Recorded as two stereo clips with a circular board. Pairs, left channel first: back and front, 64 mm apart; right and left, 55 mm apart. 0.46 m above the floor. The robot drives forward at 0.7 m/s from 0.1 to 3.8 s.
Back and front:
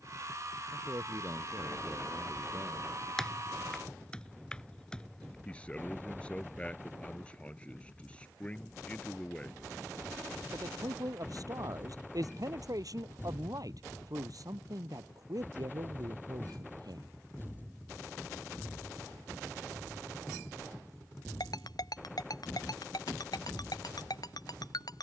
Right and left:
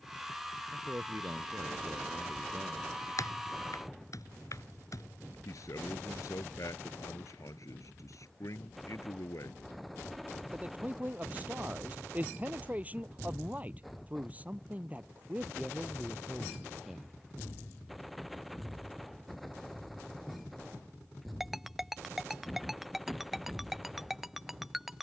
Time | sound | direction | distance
0.7 | a man speaking | 40° left | ?
3.2 | typing on a keyboard | 95° right | ?
5.5 | a man speaking | 105° right | ?
10.5 | a man speaking | 30° left | ?
15.6 | a man speaking | 5° left | ?
21.4 | a ringtone | 175° left | ?